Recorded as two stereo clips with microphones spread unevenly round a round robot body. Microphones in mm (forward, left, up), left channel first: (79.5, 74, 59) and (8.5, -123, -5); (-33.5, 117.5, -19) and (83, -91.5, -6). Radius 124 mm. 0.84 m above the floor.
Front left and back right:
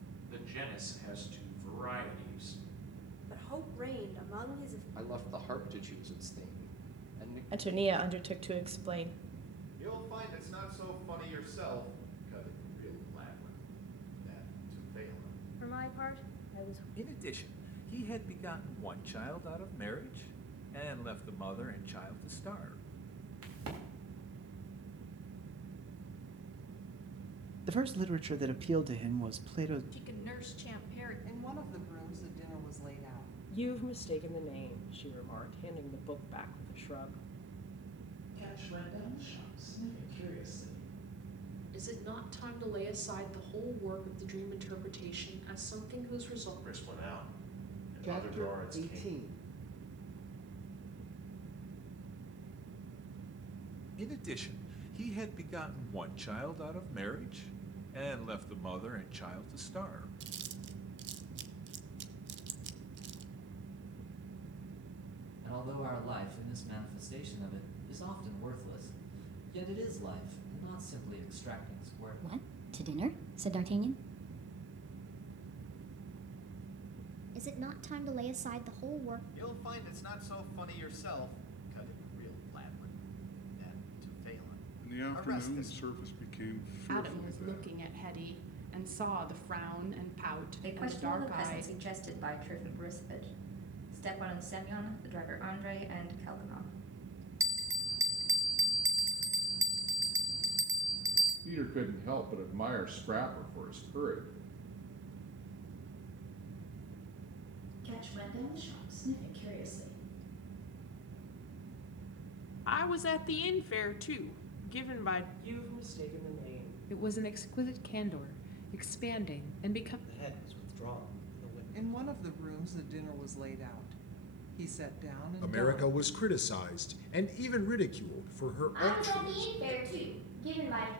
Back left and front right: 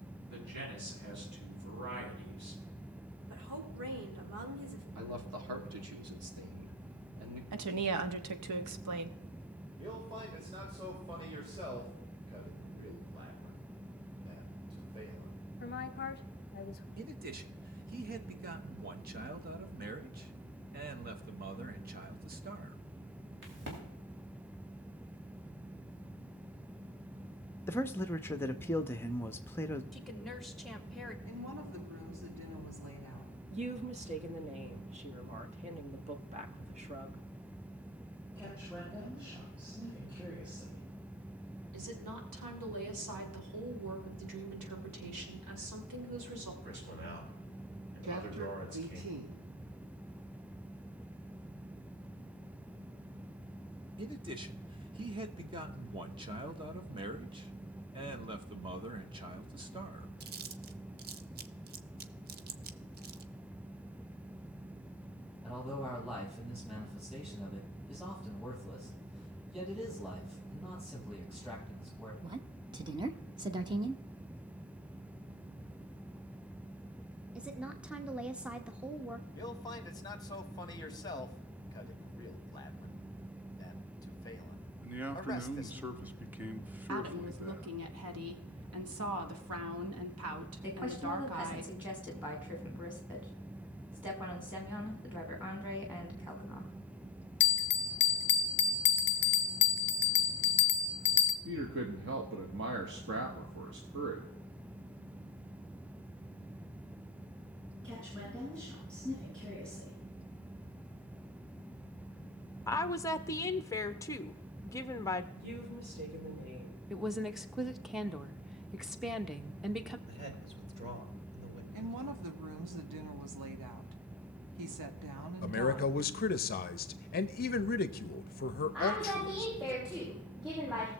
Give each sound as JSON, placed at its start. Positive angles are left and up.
{"t": 0.3, "sound": "a man speaking", "azimuth_deg": -110, "distance_m": 6.5}
{"t": 3.3, "sound": "a woman speaking", "azimuth_deg": -40, "distance_m": 2.5}
{"t": 5.0, "sound": "a man speaking", "azimuth_deg": -45, "distance_m": 2.5}
{"t": 7.5, "sound": "a woman speaking", "azimuth_deg": -55, "distance_m": 1.2}
{"t": 9.8, "sound": "a man speaking", "azimuth_deg": -130, "distance_m": 3.0}
{"t": 15.6, "sound": "a woman speaking", "azimuth_deg": 105, "distance_m": 0.9}
{"t": 17.0, "sound": "a man speaking", "azimuth_deg": -25, "distance_m": 1.1}
{"t": 23.4, "sound": "a crack", "azimuth_deg": -110, "distance_m": 3.5}
{"t": 27.7, "sound": "a man speaking", "azimuth_deg": -160, "distance_m": 0.6}
{"t": 29.9, "sound": "a woman speaking", "azimuth_deg": 30, "distance_m": 2.0}
{"t": 31.2, "sound": "a woman speaking", "azimuth_deg": -35, "distance_m": 5.5}
{"t": 33.5, "sound": "a woman speaking", "azimuth_deg": 0, "distance_m": 1.4}
{"t": 38.4, "sound": "a woman speaking", "azimuth_deg": -145, "distance_m": 7.0}
{"t": 41.7, "sound": "a woman speaking", "azimuth_deg": -80, "distance_m": 2.5}
{"t": 46.6, "sound": "a man speaking", "azimuth_deg": -105, "distance_m": 6.5}
{"t": 48.0, "sound": "a man speaking", "azimuth_deg": -55, "distance_m": 1.3}
{"t": 54.0, "sound": "a man speaking", "azimuth_deg": -95, "distance_m": 0.9}
{"t": 60.2, "sound": "chewing", "azimuth_deg": -75, "distance_m": 0.7}
{"t": 65.4, "sound": "a man speaking", "azimuth_deg": -145, "distance_m": 5.5}
{"t": 72.2, "sound": "a woman speaking", "azimuth_deg": -130, "distance_m": 0.8}
{"t": 77.3, "sound": "a woman speaking", "azimuth_deg": -150, "distance_m": 0.6}
{"t": 79.3, "sound": "a man speaking", "azimuth_deg": 50, "distance_m": 1.8}
{"t": 84.8, "sound": "a man speaking", "azimuth_deg": 25, "distance_m": 1.1}
{"t": 86.9, "sound": "a woman speaking", "azimuth_deg": -85, "distance_m": 1.3}
{"t": 90.6, "sound": "a woman speaking", "azimuth_deg": -145, "distance_m": 3.0}
{"t": 97.4, "sound": "a bell", "azimuth_deg": 170, "distance_m": 0.6}
{"t": 101.5, "sound": "a man speaking", "azimuth_deg": -100, "distance_m": 1.2}
{"t": 107.8, "sound": "a woman speaking", "azimuth_deg": -140, "distance_m": 6.5}
{"t": 112.7, "sound": "a woman speaking", "azimuth_deg": 45, "distance_m": 0.9}
{"t": 115.4, "sound": "a woman speaking", "azimuth_deg": -115, "distance_m": 3.5}
{"t": 116.9, "sound": "a woman speaking", "azimuth_deg": 30, "distance_m": 0.9}
{"t": 120.1, "sound": "a man speaking", "azimuth_deg": 5, "distance_m": 3.0}
{"t": 121.7, "sound": "a woman speaking", "azimuth_deg": -80, "distance_m": 1.2}
{"t": 125.4, "sound": "a man speaking", "azimuth_deg": 105, "distance_m": 0.7}
{"t": 128.7, "sound": "a woman speaking", "azimuth_deg": -145, "distance_m": 6.5}